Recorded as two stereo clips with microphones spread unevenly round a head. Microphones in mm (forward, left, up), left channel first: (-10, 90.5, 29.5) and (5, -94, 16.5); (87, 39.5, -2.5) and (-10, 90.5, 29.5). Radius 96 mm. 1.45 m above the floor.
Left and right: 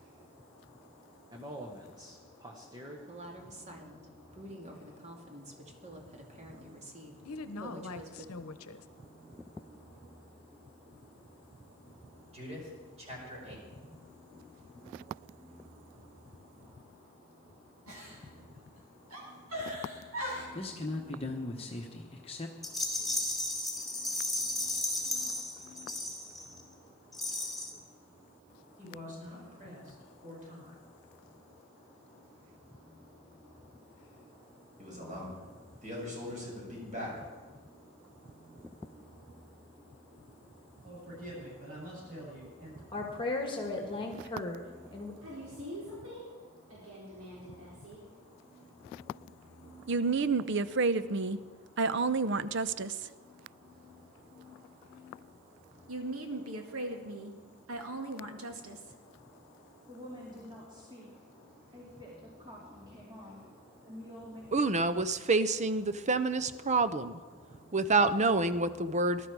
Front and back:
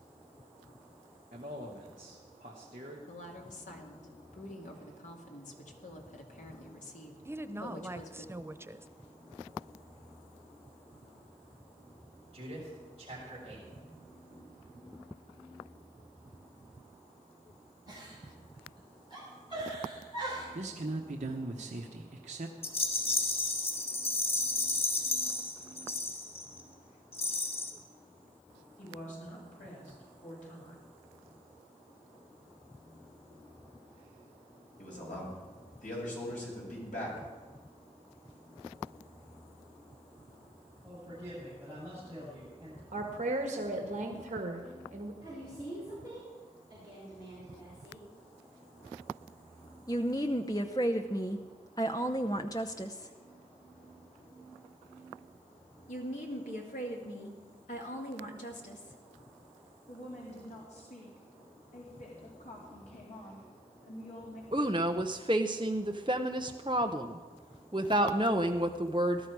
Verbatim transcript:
Emoluments, posterior. The latter was silent, brooding over the confidence which Philip had apparently received. He did not like snow witches. Judith, chapter eight. This cannot be done with safety, except... He was not pressed for time. He was alone. The other soldiers had been beaten back. Oh, forgive me, but I must tell you. Our prayers are at length heard. And have you seen something? Again demanded Essie. You needn't be afraid of me. I only want justice. You needn't be afraid of me. I only want justice. The woman did not speak. A fit of coughing came on, and the old man... Una was facing the feminist problem without knowing what the word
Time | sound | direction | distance
1.3 | a man speaking | 155° right | 1.2 m
3.1 | a woman speaking | 30° right | 2.5 m
7.2 | a woman speaking | 85° left | 0.9 m
12.3 | a man speaking | 145° right | 5.5 m
17.9 | a giggle | 100° right | 7.5 m
20.6 | a man speaking | 155° left | 1.0 m
22.6 | a rattle | 5° left | 2.5 m
28.8 | a woman speaking | 35° right | 6.5 m
34.8 | a man speaking | 30° right | 6.5 m
40.8 | a man speaking | 130° right | 7.5 m
42.9 | a woman speaking | 160° left | 1.6 m
45.2 | a woman speaking | 90° right | 5 m
49.9 | a woman speaking | 105° right | 0.5 m
55.9 | a woman speaking | 70° right | 1.9 m
59.9 | a woman speaking | 15° right | 2.5 m
64.5 | a woman speaking | 140° right | 0.6 m